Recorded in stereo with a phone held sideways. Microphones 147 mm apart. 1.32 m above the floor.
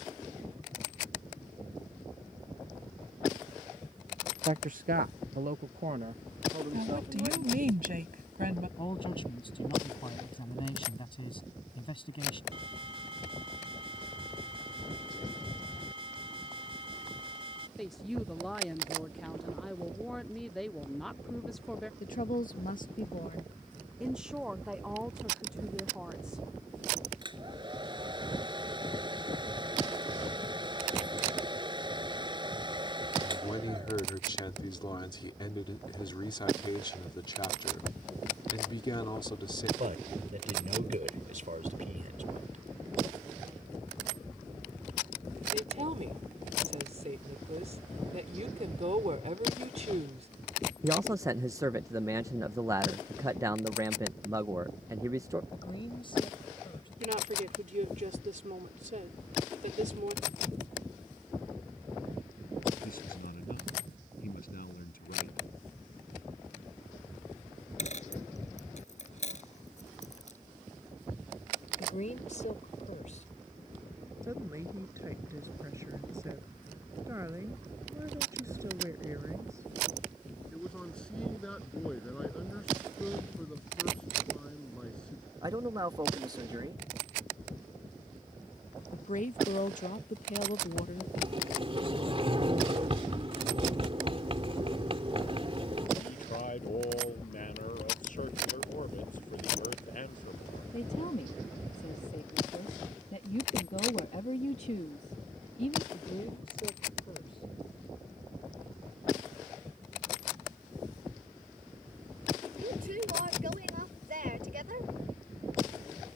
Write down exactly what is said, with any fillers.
Doctor Scott, the local coroner, told himself... Now, what do you mean, Jake? Grandma? All judgments do not require examination, that is, investigation. Face you, the lion, Lord Count, and I will warrant me they will not prove as forbear. The troubles must be borne. In short, they all took her to their hearts. When he heard her chant these lines, he ended his recitation of the chapter, and began also to sing. But that did no good as far as the peahens went. They tell me, says Saint Nicholas, that you can go wherever you choose. He also sent his servant to the mansion of the latter to cut down the rampant mugwort, and he restored... Green said, do not forget what you have just this moment said, that this morning... This is not enough. He must now learn to write. The green silk purse. Suddenly he tightened his pressure and said, Darling, why don't you still wear earrings? It was on seeing that boy that I understood for the first time my secret. I don't allow folk in the surgery. The brave girl dropped the pail of water. He tried all manner of circular orbits for the earth and for me. They tell me, says Saint Nicholas, that you can go wherever you choose, even the blue silk purse. You two are going up there together?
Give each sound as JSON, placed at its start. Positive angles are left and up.
{"t": 4.5, "sound": "a man speaking", "side_deg": -40}
{"t": 6.7, "sound": "a woman speaking", "side_deg": -70}
{"t": 8.8, "sound": "a man speaking", "side_deg": 35}
{"t": 12.5, "sound": "an alarm", "side_deg": -40}
{"t": 17.8, "sound": "a woman speaking", "side_deg": 0}
{"t": 22.0, "sound": "a woman speaking", "side_deg": 65}
{"t": 24.0, "sound": "a woman speaking", "side_deg": -5}
{"t": 27.2, "sound": "a hair dryer", "side_deg": -35}
{"t": 33.2, "sound": "a man speaking", "side_deg": 30}
{"t": 39.8, "sound": "a man speaking", "side_deg": -60}
{"t": 45.5, "sound": "a woman speaking", "side_deg": -50}
{"t": 50.8, "sound": "a man speaking", "side_deg": -20}
{"t": 55.5, "sound": "a woman speaking", "side_deg": 35}
{"t": 57.0, "sound": "a woman speaking", "side_deg": -55}
{"t": 62.8, "sound": "a man speaking", "side_deg": 80}
{"t": 67.8, "sound": "a dropped coin", "side_deg": 55}
{"t": 71.8, "sound": "a woman speaking", "side_deg": 55}
{"t": 74.2, "sound": "a woman speaking", "side_deg": -20}
{"t": 80.5, "sound": "a man speaking", "side_deg": 5}
{"t": 85.4, "sound": "a man speaking", "side_deg": -25}
{"t": 88.9, "sound": "a woman speaking", "side_deg": 60}
{"t": 91.2, "sound": "a sliding door", "side_deg": -40}
{"t": 96.0, "sound": "a man speaking", "side_deg": 60}
{"t": 100.7, "sound": "a woman speaking", "side_deg": 50}
{"t": 105.9, "sound": "a woman speaking", "side_deg": 35}
{"t": 112.6, "sound": "a woman speaking", "side_deg": -75}